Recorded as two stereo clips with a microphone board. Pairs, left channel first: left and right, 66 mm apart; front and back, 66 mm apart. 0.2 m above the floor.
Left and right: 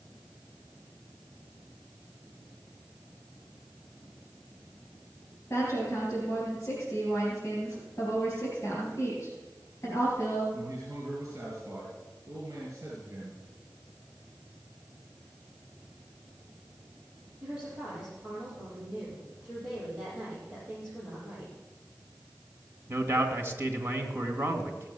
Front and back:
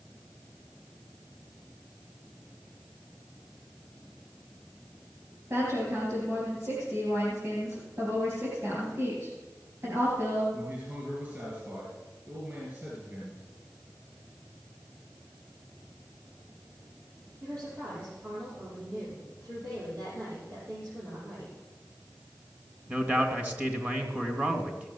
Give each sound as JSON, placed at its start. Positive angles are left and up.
{"t": 5.5, "sound": "a woman speaking", "azimuth_deg": 135, "distance_m": 4.5}
{"t": 10.5, "sound": "a man speaking", "azimuth_deg": -130, "distance_m": 3.5}
{"t": 17.4, "sound": "a woman speaking", "azimuth_deg": -165, "distance_m": 6.0}
{"t": 22.9, "sound": "a man speaking", "azimuth_deg": -130, "distance_m": 2.0}